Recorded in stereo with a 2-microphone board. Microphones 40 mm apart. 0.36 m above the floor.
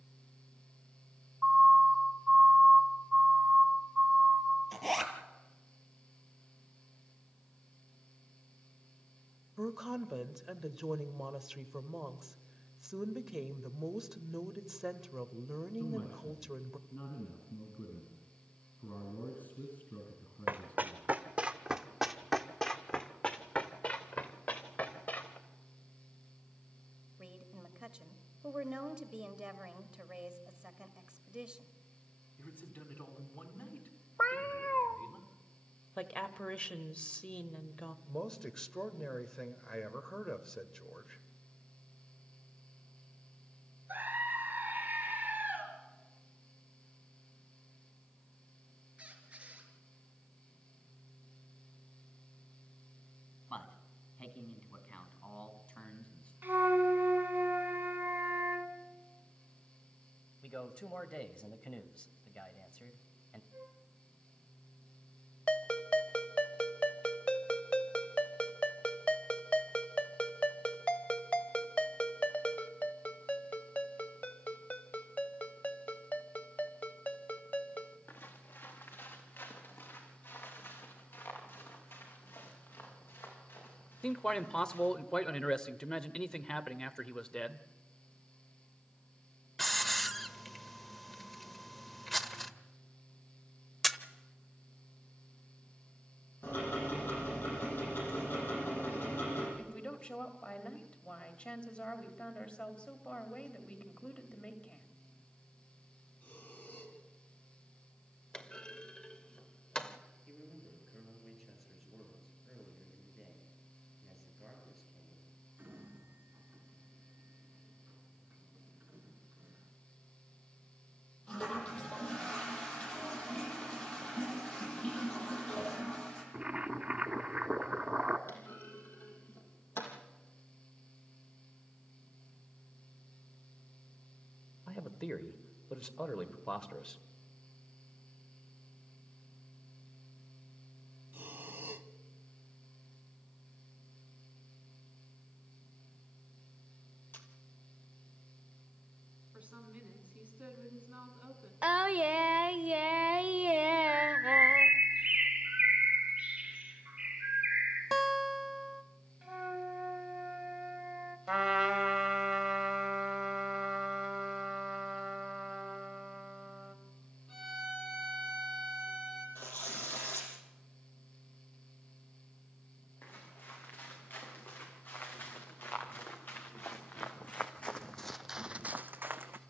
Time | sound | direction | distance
1.4 | a siren | 10° right (ahead or behind) | 3 m
4.7 | a zipper | 5° left (ahead or behind) | 2 m
9.6 | a woman speaking | 10° right (ahead or behind) | 1.1 m
15.8 | a man speaking | 50° left (ahead or behind) | 4 m
20.5 | running footsteps | 60° right (ahead or behind) | 1.7 m
27.2 | a woman speaking | 25° right (ahead or behind) | 1.5 m
32.4 | a man speaking | 55° left (ahead or behind) | 3.5 m
34.2 | a cat meowing | 45° left (ahead or behind) | 0.7 m
36.0 | a woman speaking | 35° left (ahead or behind) | 1.3 m
38.0 | a man speaking | 20° left (ahead or behind) | 1.3 m
43.9 | a scream | 55° right (ahead or behind) | 5 m
49.0 | a squeak | 35° right (ahead or behind) | 4 m
53.5 | a man speaking | 35° left (ahead or behind) | 2.5 m
56.4 | a flute | 65° right (ahead or behind) | 3 m
60.4 | a man speaking | 30° left (ahead or behind) | 1.4 m
63.5 | a flute | 60° right (ahead or behind) | 5.5 m
65.5 | a ringtone | 35° left (ahead or behind) | 1.0 m
72.3 | a ringtone | 50° left (ahead or behind) | 1.0 m
78.1 | footsteps | 75° left (ahead or behind) | 4 m
84.0 | a man speaking | 20° left (ahead or behind) | 0.8 m
89.6 | a hiss | 5° left (ahead or behind) | 1.4 m
93.8 | a camera shutter | 5° left (ahead or behind) | 1.0 m
96.4 | ticking | 65° left (ahead or behind) | 9.5 m
99.6 | a woman speaking | 30° left (ahead or behind) | 2 m
106.2 | breathing | 55° left (ahead or behind) | 4 m
108.3 | a clunk | 30° left (ahead or behind) | 1.6 m
110.3 | a man speaking | 5° left (ahead or behind) | 7.5 m
115.6 | a sliding door | 55° right (ahead or behind) | 5 m
121.3 | a toilet flushing | 30° left (ahead or behind) | 9.5 m
126.3 | boiling | 35° right (ahead or behind) | 1.2 m
128.3 | a clunk | 80° left | 3.5 m
134.7 | a man speaking | 25° left (ahead or behind) | 1.3 m
141.1 | breathing | 75° right (ahead or behind) | 0.8 m
147.1 | a camera shutter | 60° left (ahead or behind) | 1.7 m
149.3 | a woman speaking | 35° right (ahead or behind) | 4 m
151.6 | singing | 35° right (ahead or behind) | 0.5 m
153.9 | a bird | 30° right (ahead or behind) | 4 m
157.9 | a guitar | centre (ahead or behind) | 0.8 m
159.2 | a flute | 25° right (ahead or behind) | 1.1 m
161.3 | a trumpet | 15° right (ahead or behind) | 1.5 m
167.3 | a violin | 15° left (ahead or behind) | 9 m
169.3 | tearing paper | 65° left (ahead or behind) | 5.5 m
173.0 | footsteps | 65° left (ahead or behind) | 8.5 m